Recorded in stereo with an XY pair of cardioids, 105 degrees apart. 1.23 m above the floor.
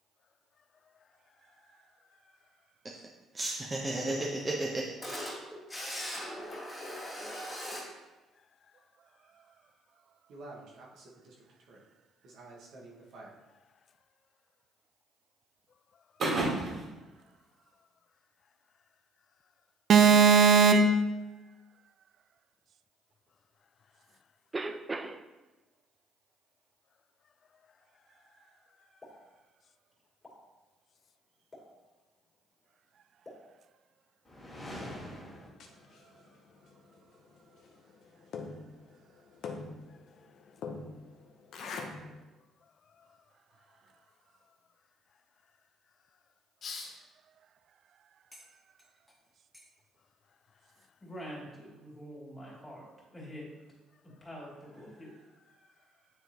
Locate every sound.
2.9 s laughter: 20° right, 0.7 m
5.0 s a camera shutter: 20° left, 3 m
10.3 s a man speaking: 70° right, 1.6 m
16.2 s a thud: 45° right, 1.8 m
19.9 s an alarm: 50° right, 0.5 m
24.5 s a cough: 20° right, 0.5 m
29.0 s a pop: 20° left, 2.5 m
34.2 s a whoosh: 25° left, 2.5 m
35.6 s tapping: 70° left, 0.7 m
41.5 s a zipper: 70° left, 0.8 m
46.6 s a hiss: 55° left, 0.8 m
48.3 s cutlery clinking: 15° left, 1.3 m
51.0 s a woman speaking: 20° left, 2.5 m